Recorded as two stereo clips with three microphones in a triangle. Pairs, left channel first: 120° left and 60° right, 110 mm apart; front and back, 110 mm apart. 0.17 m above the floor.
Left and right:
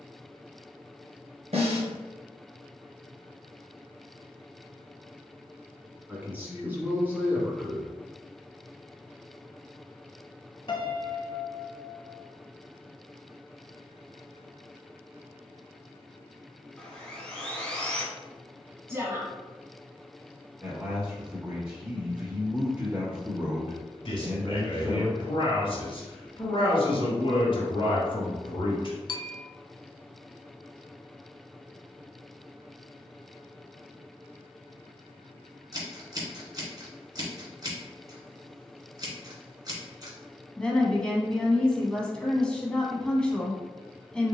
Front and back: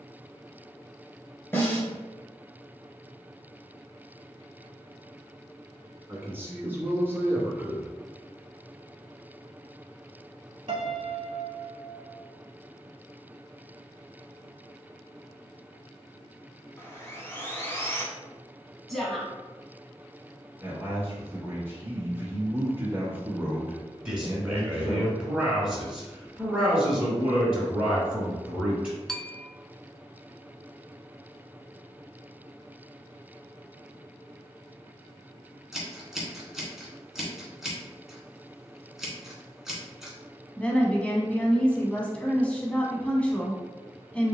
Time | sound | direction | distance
1.5 | a snare drum | 65° right | 1.9 m
6.1 | a man speaking | 120° right | 1.8 m
10.7 | a piano | 160° left | 0.7 m
16.8 | sawing | 45° left | 1.1 m
18.9 | a woman speaking | 85° right | 1.6 m
20.6 | a man speaking | 125° right | 1.4 m
24.1 | a man speaking | 105° left | 1.4 m
29.1 | a bell | 85° left | 0.6 m
35.7 | scissors | 95° right | 1.6 m
40.6 | a woman speaking | 55° left | 1.0 m